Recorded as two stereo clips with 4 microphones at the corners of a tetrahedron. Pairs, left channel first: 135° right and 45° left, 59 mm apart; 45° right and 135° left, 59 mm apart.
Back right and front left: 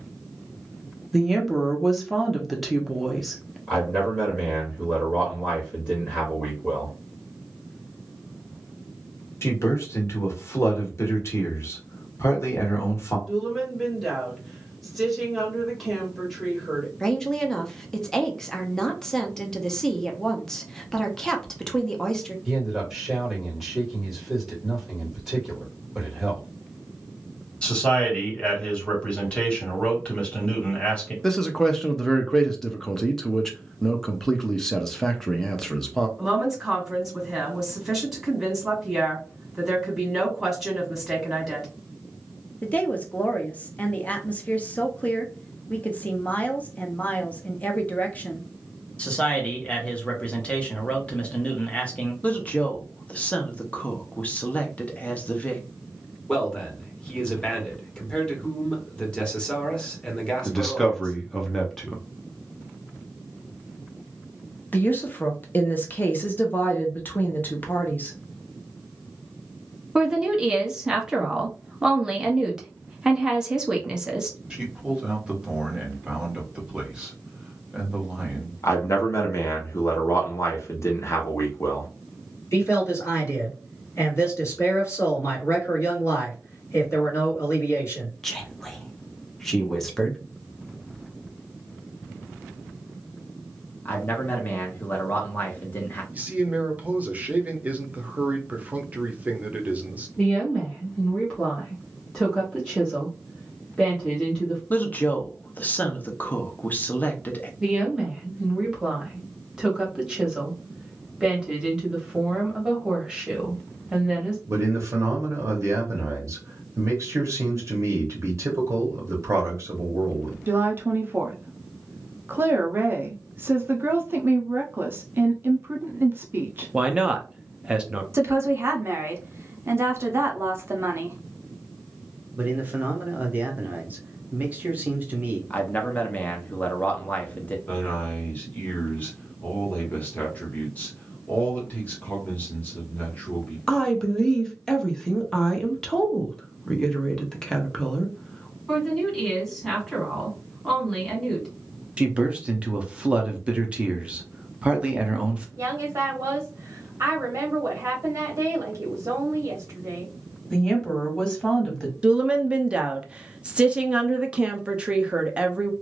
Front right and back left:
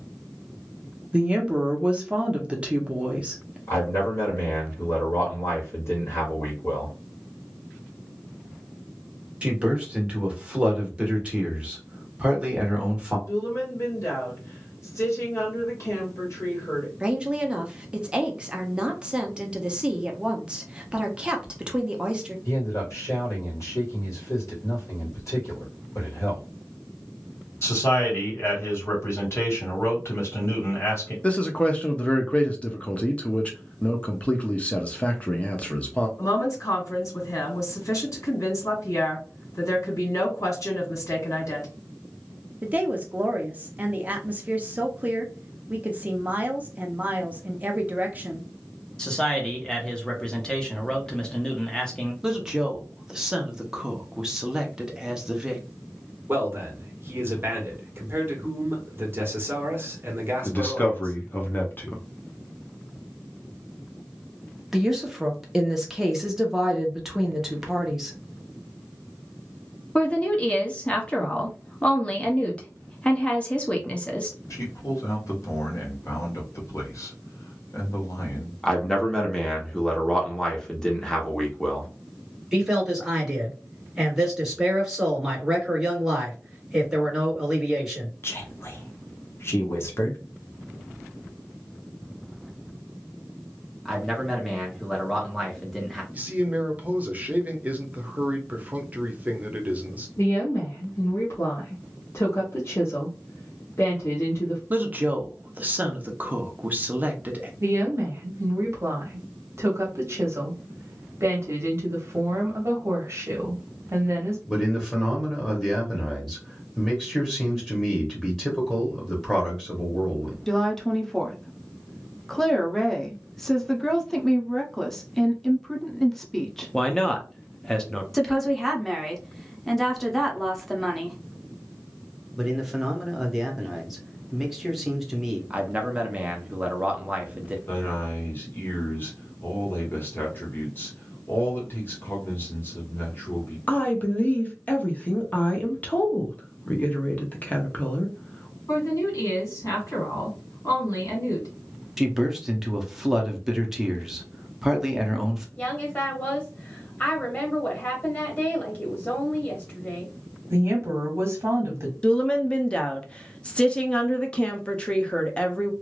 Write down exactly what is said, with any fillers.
The emperor was fond of the two boys. I've never met a man who led a rotten life and didn't have a weak will. She burst into a flood of bitter tears, partly at her own fault. Suleiman bin Daud, sitting under the camphor tree, heard it. Strangely enough, its eggs are not sent into the sea at once, but are kept between the oysters. He ended up shouting and shaking his fist at nothing in particular, but it helped. Society, at his representation, wrote to Mister Newton asking... This is a question of the very greatest difficulty to which no completely satisfactory answer is possible. A moment's conference with him was sufficient to convince Lapierre that there could be no question of mistaken identity. The day was glorious, and the atmosphere so clear we could see miles and miles in every direction. Society, at his representation, wrote to Mister Newton asking... Little Joe, the son of the cook, was selected as the victim. Well then, he is a bandit, compared to whom the Decisaurus and the Gasparos... The discovery of Neptune. The usufruct in this case is divided between the two parties. For the newt is, after all, only a newt, and has his weaknesses. She pulled out the thorn and bound up the place, and the lion... I've never met a man who led a rotten life and didn't have a weak will. He felt as I did, and this despair of soul might wreck her young life if there were no alleviation. Gently, she whispered. I've never met a man who led a rotten life and didn't have... You see, in Mariposa, shaving isn't the hurried, perfunctory thing that it is in this. The young man, in reply, took up the chisel, bent it into the... Little Joe, the son of the cook, was selected at... The young man, in reply, took up the chisel, bent it into the form of a horseshoe, and then as... But in the phenomena of the Apennines, the mixture seems to me to be typical of the products of a whirlwind. July twenty-fourth. Claire Ray says the girls think me reckless and imprudent in speech. Why not? Asked Norm. Suppose we had married, and after that lost the money. But in the phenomena of the Apennines, the mixture seems to me... I've never met a man who led a rotten life and did... Thine eyes, ears, all thy best attributes, all that takes cognizance of natural beauty. I believe everything I am told, reiterated the caterpillar. For the newt is, after all, only a newt. She burst into a flood of bitter tears, partly at her own... Young as I was, I remember what happened that day like it was only yesterday. The emperor was fond of the... Suleiman bin Daud, sitting under the camphor tree, heard every...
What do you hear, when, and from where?
1.1 s a woman speaking: 135° left, 0.9 m
3.7 s a man speaking: 55° right, 1.7 m
9.4 s a man speaking: 160° right, 1.2 m
13.3 s a woman speaking: 50° right, 1.7 m
17.0 s a woman speaking: 160° left, 0.6 m
22.4 s a man speaking: 40° right, 1.8 m
27.6 s a man speaking: 70° right, 1.6 m
31.2 s a man speaking: 65° right, 0.6 m
36.2 s a woman speaking: 45° right, 2 m
42.6 s a woman speaking: 175° left, 0.7 m
49.0 s a man speaking: 105° right, 0.9 m
52.2 s a woman speaking: 165° right, 0.8 m
56.3 s a man speaking: 155° left, 1.2 m
60.5 s a man speaking: 55° right, 0.7 m
64.7 s a woman speaking: 150° right, 0.9 m
70.0 s a woman speaking: 15° right, 0.8 m
74.5 s a man speaking: 30° right, 1.3 m
78.6 s a man speaking: 125° right, 1.0 m
82.5 s a man speaking: 145° right, 2.0 m
88.2 s a man speaking: 50° right, 0.7 m
93.8 s a man speaking: 130° right, 0.9 m
96.1 s a man speaking: 95° left, 0.8 m
100.2 s a woman speaking: 55° right, 0.9 m
104.7 s a woman speaking: 175° left, 0.7 m
107.6 s a woman speaking: 120° left, 0.9 m
114.5 s a man speaking: 30° left, 1.1 m
120.5 s a woman speaking: 35° left, 0.7 m
126.7 s a man speaking: 10° left, 0.5 m
128.1 s a woman speaking: 45° left, 0.7 m
132.3 s a man speaking: 60° left, 0.9 m
135.5 s a man speaking: straight behind, 0.8 m
137.7 s a man speaking: 85° right, 1.4 m
143.7 s a woman speaking: 65° right, 0.8 m
148.7 s a woman speaking: 45° right, 2.0 m
152.0 s a man speaking: 75° left, 0.7 m
155.6 s a woman speaking: 15° left, 1.6 m
160.5 s a woman speaking: 150° left, 1.6 m
162.0 s a woman speaking: straight ahead, 0.6 m